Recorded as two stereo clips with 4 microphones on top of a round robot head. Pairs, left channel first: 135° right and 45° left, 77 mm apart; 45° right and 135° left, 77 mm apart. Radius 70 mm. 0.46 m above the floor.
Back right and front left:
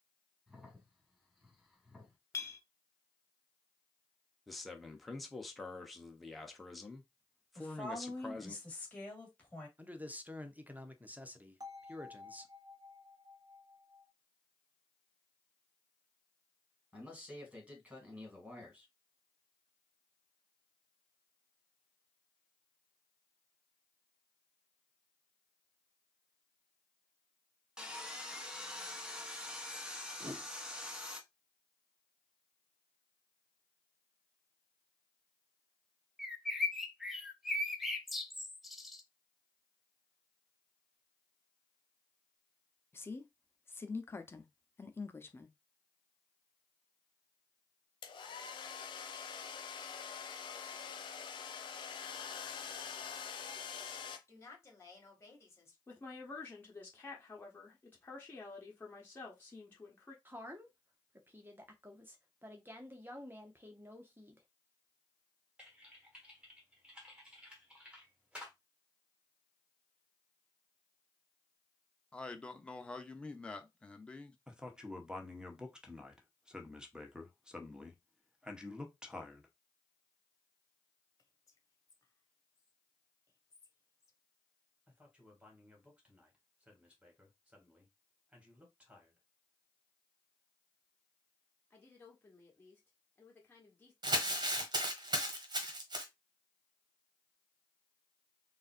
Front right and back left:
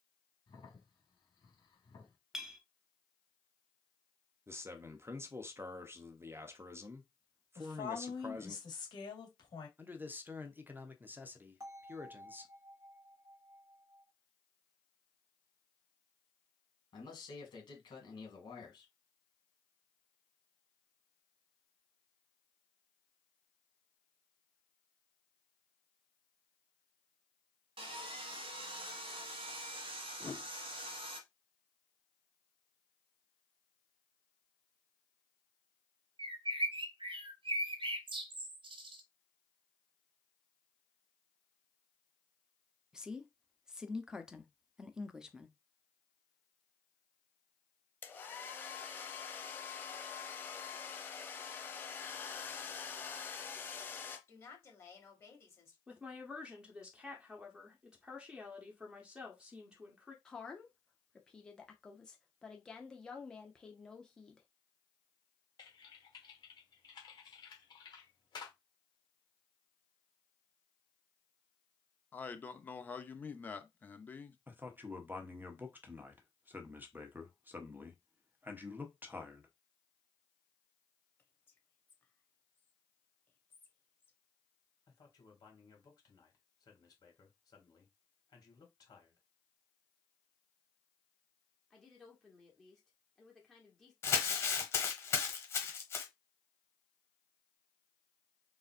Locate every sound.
0.5 s a crack: 45° right, 2.5 m
2.3 s a clink: 145° right, 0.7 m
4.5 s a man speaking: 135° left, 0.9 m
7.5 s a woman speaking: 65° right, 2 m
9.8 s a man speaking: 95° left, 0.8 m
11.6 s a bell: 85° left, 1.2 m
16.9 s a man speaking: 30° right, 2 m
27.8 s sawing: 125° left, 0.7 m
30.2 s a whoosh: 20° left, 0.6 m
36.2 s a bird: 135° left, 0.7 m
42.9 s a woman speaking: 150° right, 0.8 m
48.0 s a hair dryer: 110° right, 0.7 m
54.3 s a woman speaking: 90° right, 2 m
55.9 s a woman speaking: 160° right, 1.1 m
60.2 s a woman speaking: 30° left, 0.7 m
65.6 s typing on a keyboard: 30° right, 1.6 m
72.1 s a man speaking: 75° right, 0.8 m
74.5 s a man speaking: 115° left, 1.0 m
81.2 s whispering: 105° right, 1.5 m
84.9 s a man speaking: 30° right, 2 m
91.7 s a woman speaking: 120° right, 1.3 m
94.0 s crumpling: 15° left, 1.2 m